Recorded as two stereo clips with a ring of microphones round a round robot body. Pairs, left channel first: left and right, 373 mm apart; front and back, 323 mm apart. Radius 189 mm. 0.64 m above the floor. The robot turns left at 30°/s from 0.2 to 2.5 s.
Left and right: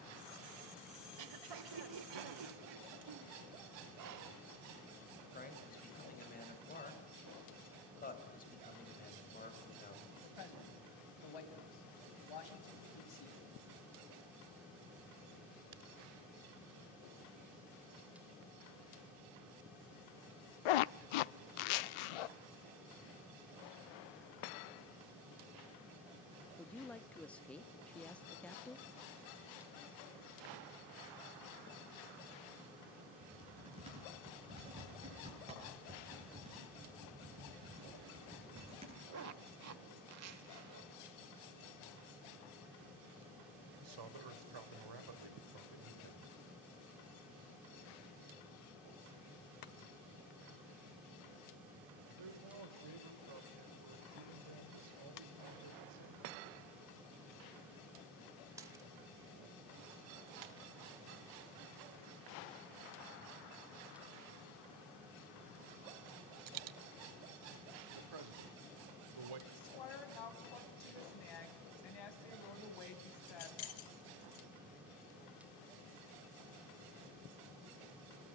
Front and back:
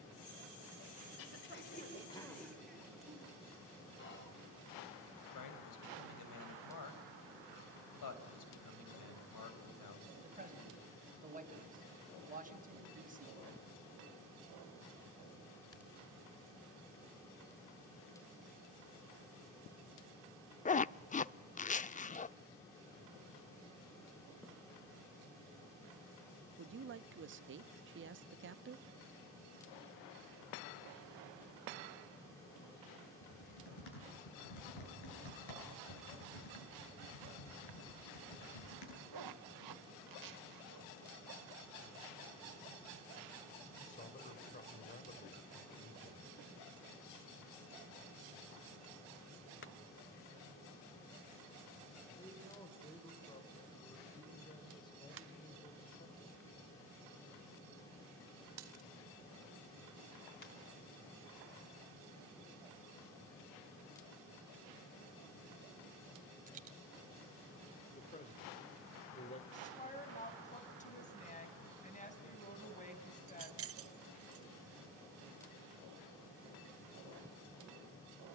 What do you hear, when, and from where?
1.1 s throat clearing: 45° right, 2 m; by 3.3 s 90° right, 2 m
4.0 s whispering: 55° right, 1.8 m
5.3 s a man speaking: 20° left, 4.5 m
10.2 s a man speaking: 115° left, 5 m
15.7 s a crack: 80° right, 8.5 m
20.6 s a zipper: 70° left, 0.6 m
26.6 s a woman speaking: 175° left, 0.6 m
33.2 s typing on a keyboard: 15° right, 9.5 m
39.1 s a zipper: 140° right, 1.3 m
43.8 s a man speaking: 70° right, 3 m
49.6 s chopping: 55° left, 1.6 m
52.1 s a man speaking: 80° right, 3 m
55.2 s a ringtone: 130° left, 1.3 m
58.6 s a dropped coin: 175° right, 1.9 m
60.4 s a ringtone: 65° right, 4 m
66.5 s a dropped coin: 115° right, 0.6 m
67.9 s a man speaking: 70° right, 1.6 m
69.5 s a woman speaking: 70° left, 4 m
73.3 s keys jangling: 135° left, 0.9 m